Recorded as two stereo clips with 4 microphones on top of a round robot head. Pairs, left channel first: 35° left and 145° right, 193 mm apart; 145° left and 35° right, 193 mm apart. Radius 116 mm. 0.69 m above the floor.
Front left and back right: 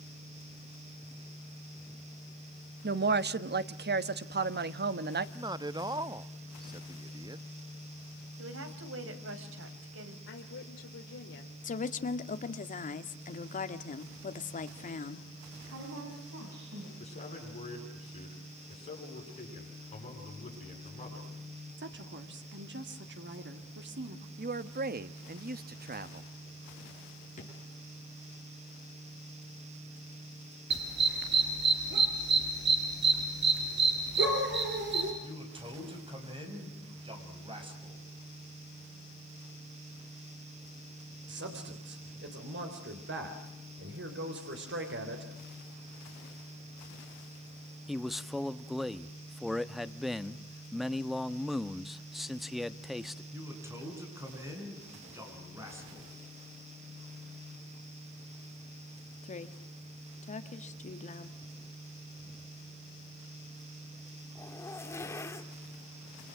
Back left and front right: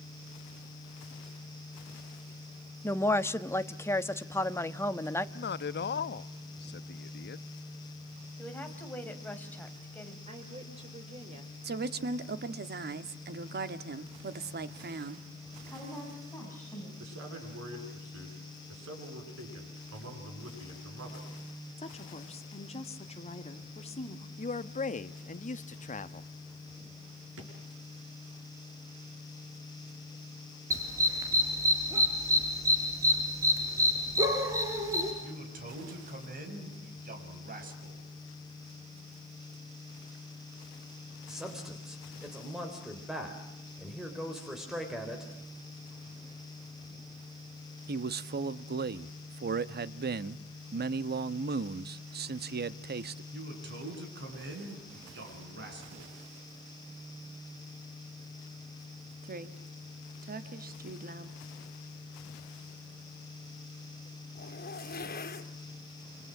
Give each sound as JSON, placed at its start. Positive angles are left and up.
{"t": 2.8, "sound": "a woman speaking", "azimuth_deg": -140, "distance_m": 1.1}
{"t": 5.3, "sound": "a man speaking", "azimuth_deg": 150, "distance_m": 0.9}
{"t": 8.4, "sound": "a woman speaking", "azimuth_deg": -135, "distance_m": 3.5}
{"t": 10.3, "sound": "a woman speaking", "azimuth_deg": 20, "distance_m": 3.0}
{"t": 11.6, "sound": "a woman speaking", "azimuth_deg": -10, "distance_m": 1.9}
{"t": 15.7, "sound": "a woman speaking", "azimuth_deg": -135, "distance_m": 7.0}
{"t": 17.0, "sound": "a man speaking", "azimuth_deg": -25, "distance_m": 10.0}
{"t": 21.8, "sound": "a woman speaking", "azimuth_deg": -160, "distance_m": 1.9}
{"t": 24.4, "sound": "a man speaking", "azimuth_deg": -170, "distance_m": 1.0}
{"t": 27.4, "sound": "a drawer", "azimuth_deg": -20, "distance_m": 7.5}
{"t": 30.7, "sound": "a dog barking", "azimuth_deg": -110, "distance_m": 4.5}
{"t": 35.2, "sound": "a man speaking", "azimuth_deg": -80, "distance_m": 6.0}
{"t": 41.3, "sound": "a man speaking", "azimuth_deg": -125, "distance_m": 4.0}
{"t": 47.9, "sound": "a man speaking", "azimuth_deg": -55, "distance_m": 1.1}
{"t": 53.3, "sound": "a man speaking", "azimuth_deg": -70, "distance_m": 7.5}
{"t": 59.2, "sound": "a woman speaking", "azimuth_deg": -10, "distance_m": 1.9}
{"t": 64.3, "sound": "a zipper", "azimuth_deg": 110, "distance_m": 2.5}